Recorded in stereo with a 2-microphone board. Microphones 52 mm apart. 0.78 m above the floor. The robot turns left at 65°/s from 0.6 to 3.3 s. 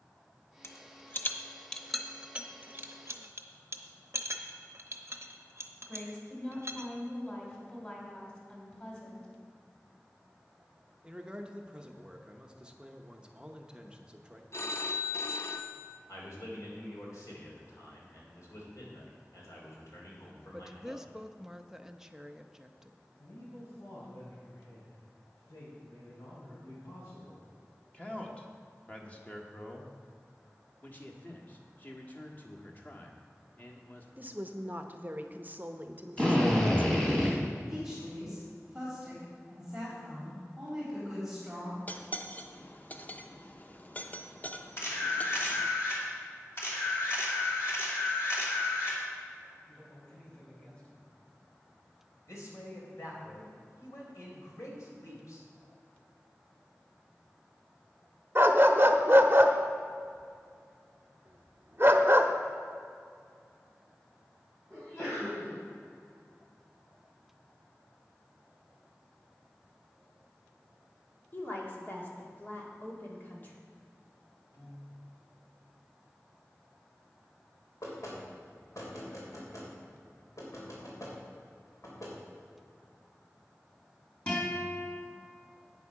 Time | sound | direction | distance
0.6 | a rattle | 50° left (ahead or behind) | 0.8 m
5.9 | a woman speaking | 25° left (ahead or behind) | 3 m
11.0 | a man speaking | 15° right (ahead or behind) | 0.9 m
14.5 | a phone ringing | 50° left (ahead or behind) | 0.7 m
16.1 | a man speaking | 75° left (ahead or behind) | 3.5 m
20.5 | a woman speaking | 10° right (ahead or behind) | 0.5 m
23.2 | a man speaking | 80° left | 4.5 m
27.9 | a man speaking | 20° left (ahead or behind) | 1.2 m
30.8 | a man speaking | 35° left (ahead or behind) | 1.4 m
34.2 | a woman speaking | 35° right (ahead or behind) | 0.7 m
36.2 | a drill | 15° left (ahead or behind) | 2.5 m
37.7 | a woman speaking | 5° right (ahead or behind) | 3.5 m
41.9 | cutlery clinking | 35° left (ahead or behind) | 0.7 m
44.8 | a camera shutter | 50° left (ahead or behind) | 2.5 m
49.7 | a man speaking | 20° left (ahead or behind) | 4 m
52.3 | a man speaking | 70° left (ahead or behind) | 3.5 m
58.4 | a dog barking | 40° right (ahead or behind) | 0.8 m
64.7 | a sneeze | 45° left (ahead or behind) | 4 m
71.3 | a woman speaking | 40° left (ahead or behind) | 2 m
74.5 | a piano | 65° left (ahead or behind) | 3.5 m
77.8 | knocking | 80° left | 3 m
84.3 | a guitar | 30° left (ahead or behind) | 4 m